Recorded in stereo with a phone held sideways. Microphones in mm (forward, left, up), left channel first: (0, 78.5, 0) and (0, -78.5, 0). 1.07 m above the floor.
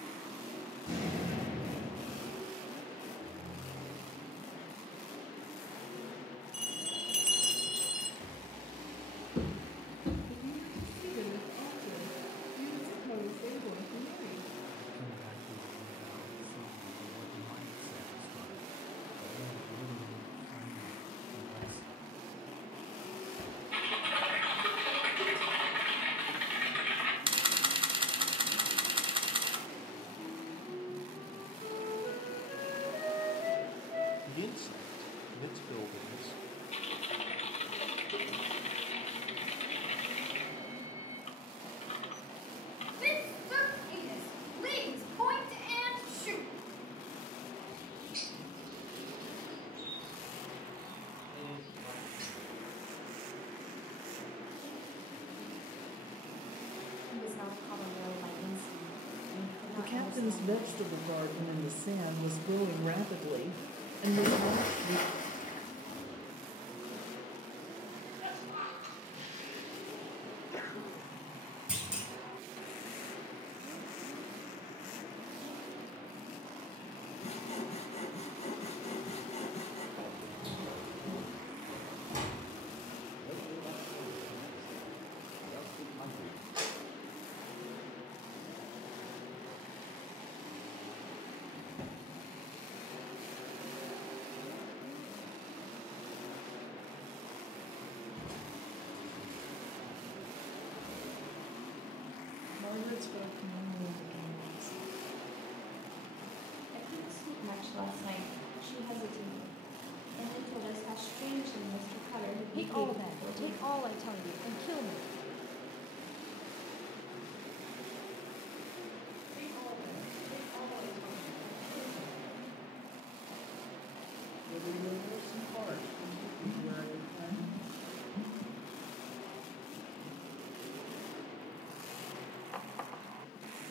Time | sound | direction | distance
0.8 | an explosion | 30° right (ahead or behind) | 4.5 m
3.2 | a ringtone | 70° right (ahead or behind) | 3 m
6.5 | a bell | 5° right (ahead or behind) | 0.5 m
8.2 | footsteps | 75° right (ahead or behind) | 4 m
10.3 | a woman speaking | 70° left (ahead or behind) | 1.0 m
14.7 | a man speaking | 10° right (ahead or behind) | 0.6 m
21.6 | a drawer | 70° left (ahead or behind) | 1.9 m
23.7 | typing on a keyboard | 10° right (ahead or behind) | 2 m
27.3 | a camera shutter | 35° right (ahead or behind) | 0.6 m
30.1 | a flute | 50° right (ahead or behind) | 2.5 m
34.3 | a man speaking | 35° left (ahead or behind) | 0.5 m
36.7 | typing on a keyboard | 45° left (ahead or behind) | 0.6 m
43.0 | a shout | 5° right (ahead or behind) | 2.5 m
47.7 | a bird | 70° right (ahead or behind) | 1.1 m
51.3 | a man speaking | 30° right (ahead or behind) | 4.5 m
57.1 | a woman speaking | 10° left (ahead or behind) | 1.3 m
59.8 | a woman speaking | 60° right (ahead or behind) | 0.7 m
64.0 | a splash | 55° left (ahead or behind) | 1.2 m
67.9 | a cough | 50° right (ahead or behind) | 1.6 m
70.3 | a sneeze | 20° left (ahead or behind) | 1.0 m
71.7 | a clunk | 5° right (ahead or behind) | 2.5 m
77.2 | sawing | 45° left (ahead or behind) | 0.7 m
80.0 | footsteps | 25° right (ahead or behind) | 2 m
83.2 | a man speaking | 20° left (ahead or behind) | 1.8 m
86.5 | a clap | 30° right (ahead or behind) | 2 m
91.5 | a crack | 40° right (ahead or behind) | 3 m
98.2 | crushing | 65° right (ahead or behind) | 1.3 m
102.6 | a woman speaking | 50° right (ahead or behind) | 1.4 m
106.7 | a woman speaking | 40° right (ahead or behind) | 2.5 m
112.5 | a woman speaking | 25° left (ahead or behind) | 0.5 m
119.3 | a woman speaking | 40° right (ahead or behind) | 3.5 m
124.5 | a woman speaking | 15° right (ahead or behind) | 2 m
126.4 | a phone buzzing | 45° right (ahead or behind) | 1.0 m
132.5 | a running tap | 10° left (ahead or behind) | 0.6 m